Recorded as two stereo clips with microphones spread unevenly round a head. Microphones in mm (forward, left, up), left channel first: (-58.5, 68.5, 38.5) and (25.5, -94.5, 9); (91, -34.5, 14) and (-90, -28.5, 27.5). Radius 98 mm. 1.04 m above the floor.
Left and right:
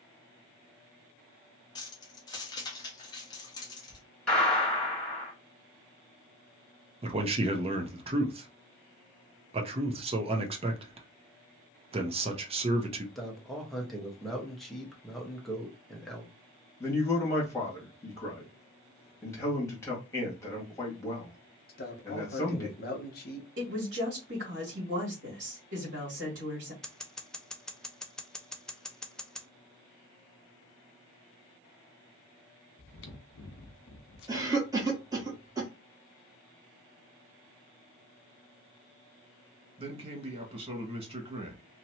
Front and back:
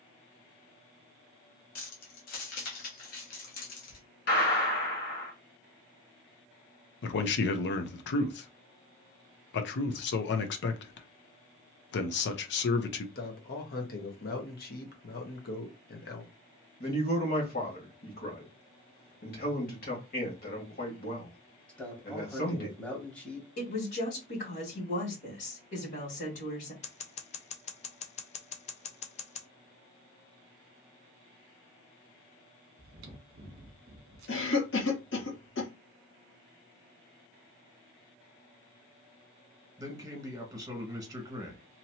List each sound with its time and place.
1.8 s keys jangling: 45° left, 0.9 m
4.3 s a gunshot: 30° left, 2.0 m
7.0 s a man speaking: 10° right, 0.6 m
13.2 s a man speaking: 25° left, 1.0 m
16.8 s a man speaking: 40° left, 1.6 m
21.7 s a man speaking: 80° left, 1.2 m
23.6 s a woman speaking: 35° right, 1.9 m
26.8 s scissors: 20° left, 0.5 m
32.8 s chewing: 135° left, 1.0 m
34.3 s a cough: 5° left, 1.8 m
39.8 s a man speaking: 110° right, 1.5 m